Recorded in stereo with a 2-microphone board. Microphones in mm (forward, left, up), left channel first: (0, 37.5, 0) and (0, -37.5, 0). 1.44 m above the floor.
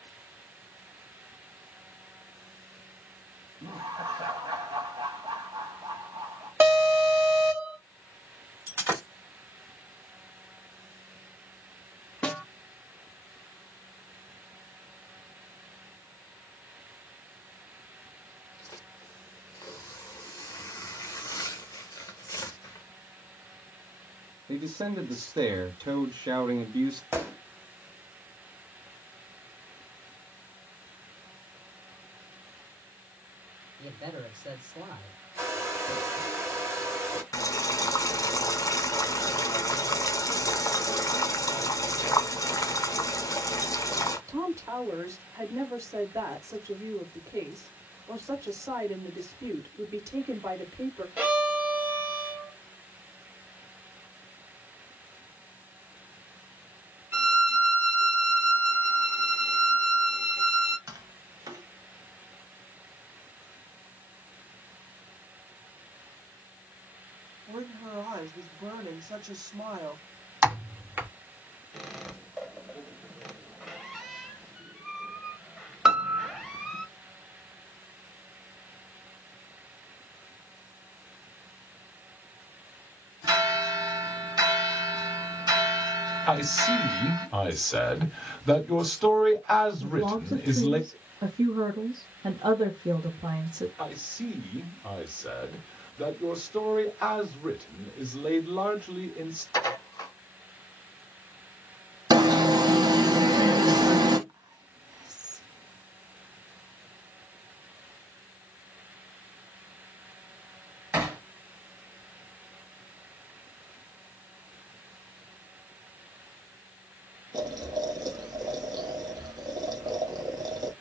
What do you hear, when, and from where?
3.6 s laughter: 75° right (ahead or behind), 0.9 m
6.6 s an alarm: 30° right (ahead or behind), 1.3 m
8.7 s breaking glass: 30° right (ahead or behind), 1.4 m
12.2 s a snare drum: 15° left (ahead or behind), 0.6 m
18.6 s tearing paper: 45° left (ahead or behind), 0.9 m
24.5 s a man speaking: 75° right (ahead or behind), 0.9 m
27.1 s a gunshot: 30° right (ahead or behind), 1.1 m
33.8 s a man speaking: 80° right, 1.5 m
35.4 s a hair dryer: 35° right (ahead or behind), 1.1 m
37.3 s boiling: 45° left (ahead or behind), 0.6 m
44.3 s a woman speaking: 40° right (ahead or behind), 1.1 m
51.2 s a violin: 20° right (ahead or behind), 1.0 m
57.1 s a violin: 35° right (ahead or behind), 1.1 m
60.9 s tapping: 60° right (ahead or behind), 0.8 m
67.5 s a woman speaking: 65° right (ahead or behind), 1.1 m
70.4 s typing on a keyboard: 25° right (ahead or behind), 1.0 m
71.7 s a squeak: centre (ahead or behind), 0.7 m
75.8 s a piano: 5° right (ahead or behind), 0.5 m
83.2 s a bell: 60° right (ahead or behind), 2 m
86.3 s a man speaking: centre (ahead or behind), 1.2 m
89.8 s a woman speaking: 80° right, 0.8 m
93.8 s a man speaking: 15° right (ahead or behind), 1.0 m
99.5 s dishes clattering: 55° left (ahead or behind), 1.0 m
102.1 s an alarm: 65° right (ahead or behind), 0.7 m
104.3 s whispering: 65° right (ahead or behind), 0.6 m
110.9 s hammering: 30° right (ahead or behind), 1.6 m
117.3 s boiling: 65° right (ahead or behind), 0.7 m